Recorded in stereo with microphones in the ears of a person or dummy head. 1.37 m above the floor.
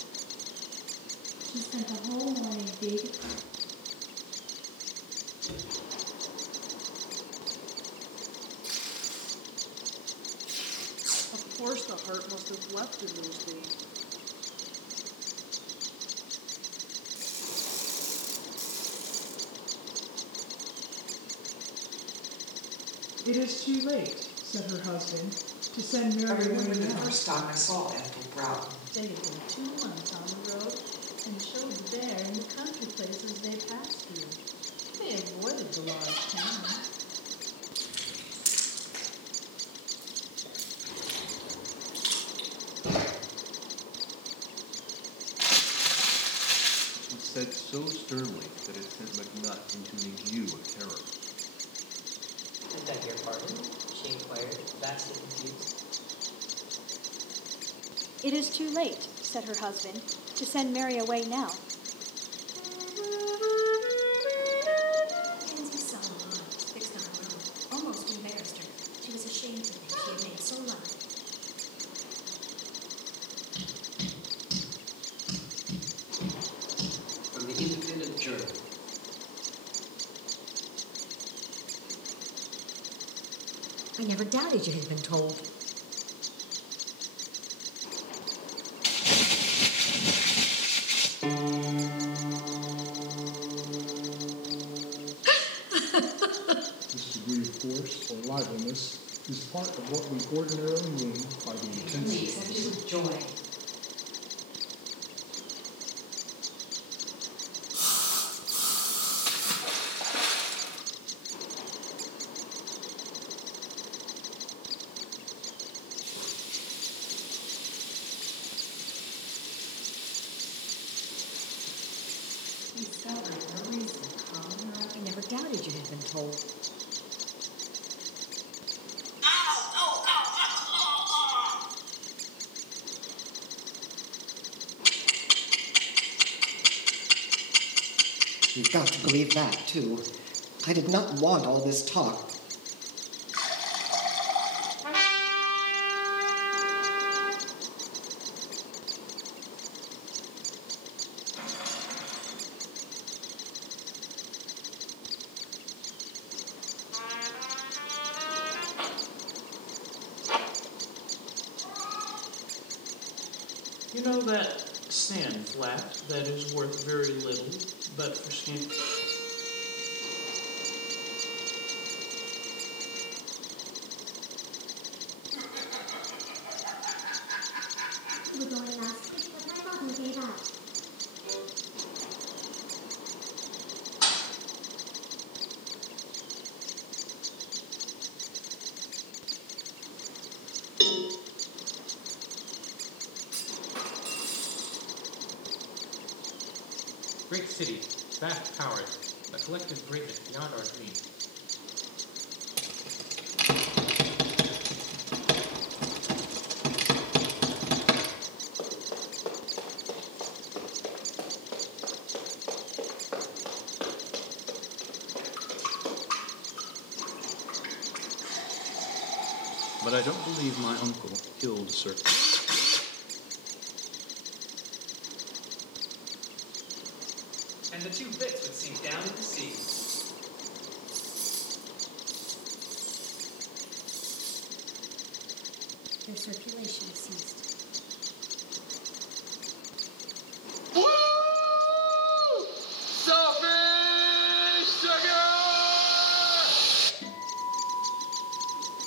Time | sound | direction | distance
1.4 | a woman speaking | 55° right (ahead or behind) | 2 m
3.2 | knocking | 20° left (ahead or behind) | 3.5 m
5.4 | a cupboard door | 60° left (ahead or behind) | 2.5 m
8.6 | tape being pulled | 5° right (ahead or behind) | 2.0 m
11.3 | a woman speaking | 40° right (ahead or behind) | 0.5 m
17.1 | crushing | 15° right (ahead or behind) | 1.5 m
23.2 | a woman speaking | 70° left (ahead or behind) | 1.8 m
26.3 | a woman speaking | 15° left (ahead or behind) | 6 m
28.9 | a woman speaking | 60° left (ahead or behind) | 1.3 m
35.9 | laughter | 35° right (ahead or behind) | 2.5 m
37.8 | crushing | 35° left (ahead or behind) | 3.5 m
42.9 | a door slam | 50° right (ahead or behind) | 4 m
45.4 | crumpling | 5° left (ahead or behind) | 1.7 m
47.0 | a man speaking | 10° left (ahead or behind) | 0.9 m
52.7 | a man speaking | 25° left (ahead or behind) | 3 m
58.2 | a woman speaking | 15° right (ahead or behind) | 0.5 m
62.6 | a flute | 20° left (ahead or behind) | 0.8 m
65.5 | a woman speaking | 40° right (ahead or behind) | 2.5 m
69.9 | a squeak | 30° right (ahead or behind) | 2.5 m
73.5 | tapping | 20° left (ahead or behind) | 4 m
77.3 | a man speaking | 5° left (ahead or behind) | 6 m
84.0 | a woman speaking | 65° right (ahead or behind) | 0.9 m
88.8 | crumpling | 35° left (ahead or behind) | 0.5 m
91.2 | a piano | 5° right (ahead or behind) | 0.7 m
95.2 | a giggle | 80° left | 0.8 m
96.9 | a man speaking | 10° right (ahead or behind) | 1.2 m
101.7 | a woman speaking | 35° left (ahead or behind) | 3 m
107.7 | a splash | 25° right (ahead or behind) | 6.5 m
109.3 | a splash | 10° right (ahead or behind) | 2.5 m
116.0 | frying | 40° right (ahead or behind) | 6 m
122.7 | a woman speaking | 15° right (ahead or behind) | 3.5 m
124.9 | a woman speaking | 40° right (ahead or behind) | 1.0 m
129.2 | a shout | 20° right (ahead or behind) | 4.5 m
134.8 | ticking | 65° left (ahead or behind) | 1.0 m
138.6 | a man speaking | 40° right (ahead or behind) | 0.9 m
143.3 | a running tap | 65° left (ahead or behind) | 1.0 m
144.8 | a trumpet | 25° right (ahead or behind) | 2.5 m
151.3 | a rattle | 10° left (ahead or behind) | 4.5 m
156.9 | a trumpet | 50° left (ahead or behind) | 2 m
158.8 | a zipper | 15° right (ahead or behind) | 1.6 m
161.6 | a cat meowing | 10° right (ahead or behind) | 5 m
163.9 | a woman speaking | 45° left (ahead or behind) | 1.5 m
168.7 | a violin | 80° right | 0.9 m
175.3 | laughter | 35° right (ahead or behind) | 7 m
178.3 | a woman speaking | 55° right (ahead or behind) | 2 m
181.2 | a piano | 40° right (ahead or behind) | 6.5 m
184.0 | a thud | 25° left (ahead or behind) | 4.5 m
190.8 | a cowbell | 15° right (ahead or behind) | 1.8 m
193.3 | a clunk | 55° right (ahead or behind) | 1.8 m
197.3 | a man speaking | 65° left (ahead or behind) | 1.1 m
202.6 | a rattle | 45° right (ahead or behind) | 1.2 m
208.6 | running footsteps | 40° left (ahead or behind) | 3.5 m
215.2 | a running tap | 40° left (ahead or behind) | 2.5 m
218.2 | a running tap | 35° left (ahead or behind) | 6 m
219.8 | a man speaking | 45° left (ahead or behind) | 0.5 m
222.1 | a drill | 70° left (ahead or behind) | 0.9 m
227.7 | a man speaking | 5° left (ahead or behind) | 4.5 m
229.4 | cutlery clinking | centre (ahead or behind) | 6.5 m
236.1 | a woman speaking | 65° right (ahead or behind) | 1.2 m
240.8 | a shout | 75° right (ahead or behind) | 0.6 m
247.0 | a guitar | 45° right (ahead or behind) | 4 m